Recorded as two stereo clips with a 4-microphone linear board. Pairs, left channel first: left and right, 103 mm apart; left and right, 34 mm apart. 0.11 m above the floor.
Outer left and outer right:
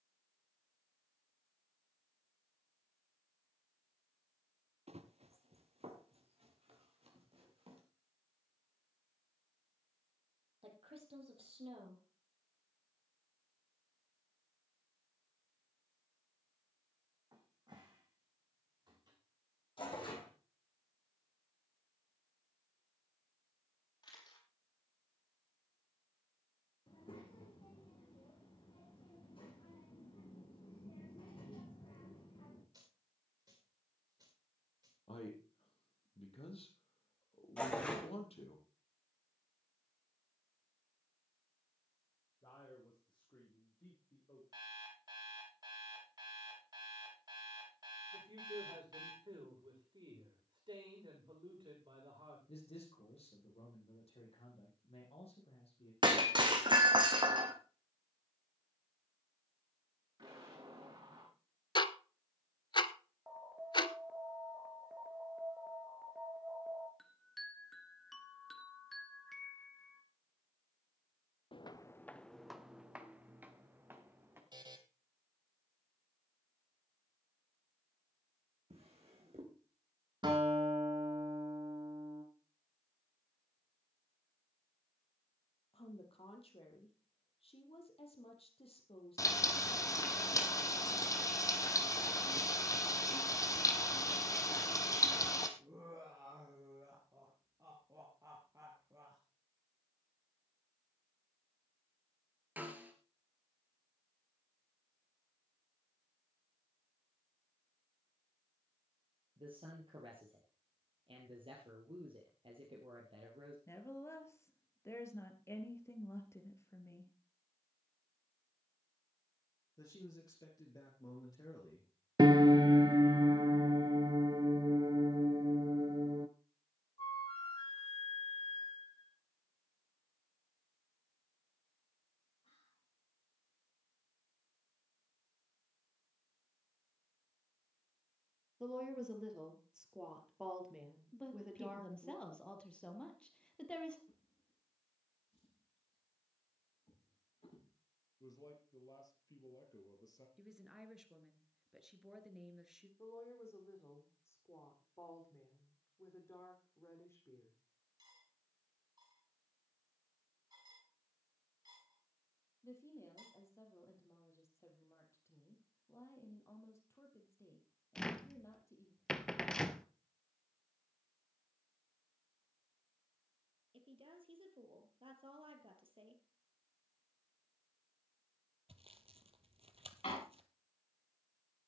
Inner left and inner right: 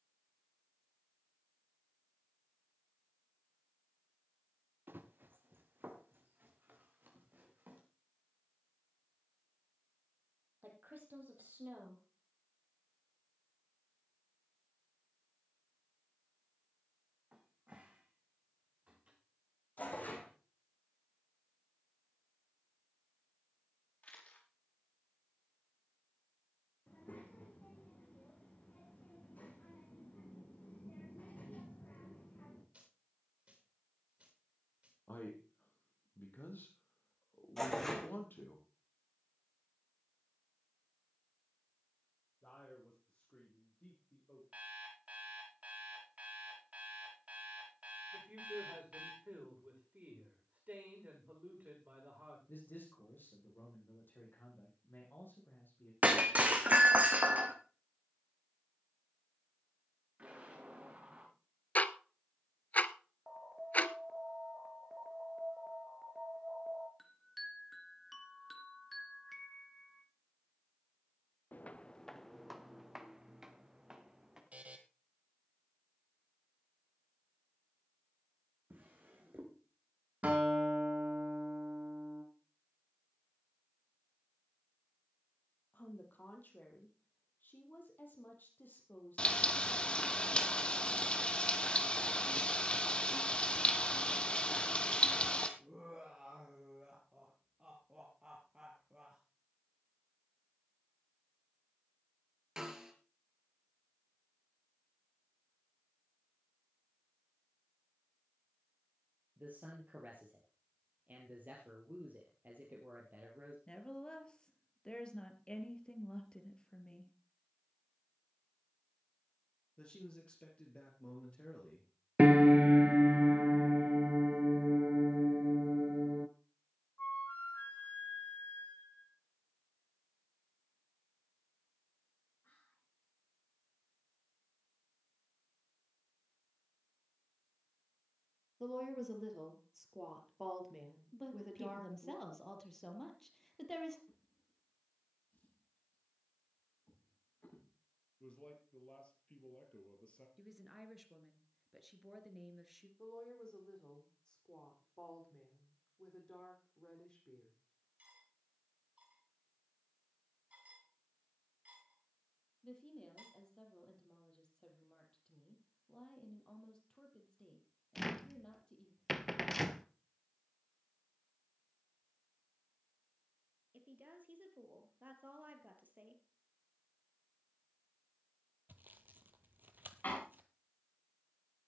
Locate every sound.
4.9 s running footsteps: 90° right, 1.1 m; by 7.8 s 70° right (ahead or behind), 4.5 m
10.6 s a woman speaking: 70° right (ahead or behind), 4.5 m
17.3 s a cupboard door: 45° right (ahead or behind), 3 m
19.8 s tearing paper: 55° left (ahead or behind), 4 m
24.0 s a camera shutter: 45° left (ahead or behind), 5 m
26.9 s a child speaking: 55° left (ahead or behind), 4.5 m
32.7 s a dropped coin: 40° right (ahead or behind), 6.5 m
35.1 s a man speaking: 70° left (ahead or behind), 3.5 m
37.6 s tearing paper: 10° left (ahead or behind), 3 m
42.4 s a man speaking: 45° left (ahead or behind), 4 m
44.5 s an alarm clock: 45° right (ahead or behind), 6.5 m
48.1 s a man speaking: 55° right (ahead or behind), 9 m
52.5 s a man speaking: 75° left (ahead or behind), 6 m
56.0 s breaking glass: 50° right (ahead or behind), 2.0 m
60.2 s an explosion: 50° right (ahead or behind), 5.5 m
61.8 s ticking: 50° left (ahead or behind), 0.7 m
63.3 s an alarm: 15° right (ahead or behind), 1.8 m
67.0 s a chime: centre (ahead or behind), 1.8 m
71.5 s footsteps: 55° left (ahead or behind), 0.7 m; by 74.4 s 25° right (ahead or behind), 3.5 m
74.5 s a buzzer: 45° right (ahead or behind), 1.4 m
78.7 s a drawer: 80° right, 4 m
80.2 s a guitar: 45° right (ahead or behind), 4.5 m
85.7 s a woman speaking: 65° left (ahead or behind), 3.5 m
89.2 s frying: 30° left (ahead or behind), 1.5 m
95.6 s laughter: 30° right (ahead or behind), 2.5 m
102.6 s a snare drum: 15° right (ahead or behind), 2.5 m
109.4 s a man speaking: 60° right (ahead or behind), 2.5 m
113.7 s a woman speaking: 25° left (ahead or behind), 2.5 m
119.8 s a man speaking: 40° left (ahead or behind), 3 m
122.2 s a piano: 45° right (ahead or behind), 0.7 m
127.0 s a flute: 65° left (ahead or behind), 4 m
132.4 s whispering: 75° left (ahead or behind), 9 m
138.6 s a woman speaking: 5° right (ahead or behind), 3 m
141.1 s a woman speaking: 10° left (ahead or behind), 3 m
144.1 s a drawer: 75° left (ahead or behind), 9 m
148.2 s a man speaking: 35° left (ahead or behind), 3 m
150.4 s a woman speaking: 5° right (ahead or behind), 2 m
153.0 s a woman speaking: 25° left (ahead or behind), 5 m
158.0 s cutlery clinking: 45° right (ahead or behind), 7.5 m
162.6 s a woman speaking: 25° left (ahead or behind), 3.5 m
167.9 s a cupboard door: 5° left (ahead or behind), 0.7 m
173.7 s a woman speaking: 60° right (ahead or behind), 2.5 m
178.7 s sawing: 70° right (ahead or behind), 1.0 m
180.0 s a door slam: 80° left, 9 m